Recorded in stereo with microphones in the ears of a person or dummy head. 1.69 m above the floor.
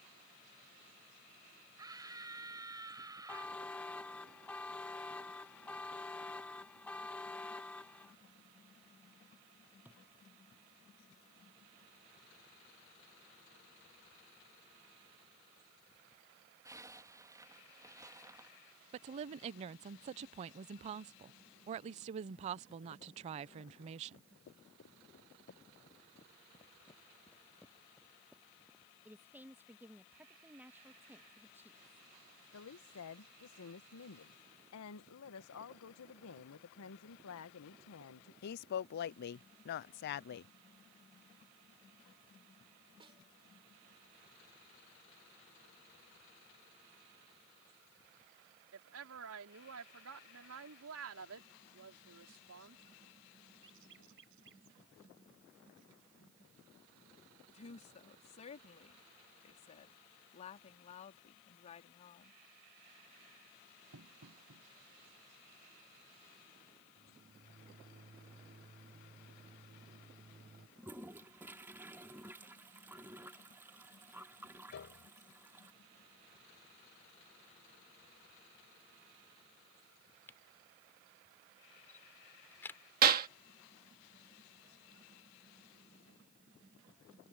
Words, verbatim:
But to live in ignorance on such a point was impossible, or at least it was impossible not to try for information. It is famous for giving a perfectly natural tint to the cheeks. Elise said the soonest Minden, and let us all go to the game with a crimson flag in each hand. He spoke lightly, not sadly. If ever I knew I've forgotten, and I'm glad of it, was the response. Do so, certainly, they said, laughing loudly and riding on.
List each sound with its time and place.
1.8 s a scream: 15° right (ahead or behind)
3.3 s a buzzer: 5° left (ahead or behind)
9.8 s a thud: 10° right (ahead or behind)
16.6 s a zipper: 15° right (ahead or behind)
18.9 s a woman speaking: 35° right (ahead or behind)
24.1 s footsteps: 40° left (ahead or behind); by 28.8 s 5° right (ahead or behind)
29.1 s a woman speaking: 10° right (ahead or behind)
32.5 s a woman speaking: 70° left (ahead or behind)
38.4 s a woman speaking: 50° left (ahead or behind)
43.0 s a snare drum: 25° right (ahead or behind)
48.7 s a woman speaking: 85° right
53.6 s a bird: 75° right (ahead or behind)
57.5 s a woman speaking: 35° left (ahead or behind)
63.9 s knocking: 85° right
67.0 s a microwave: 55° right (ahead or behind)
70.8 s a toilet flushing: 10° right (ahead or behind)
74.7 s a piano: 50° left (ahead or behind)
80.3 s a camera shutter: 15° left (ahead or behind)
83.0 s a clap: 55° right (ahead or behind)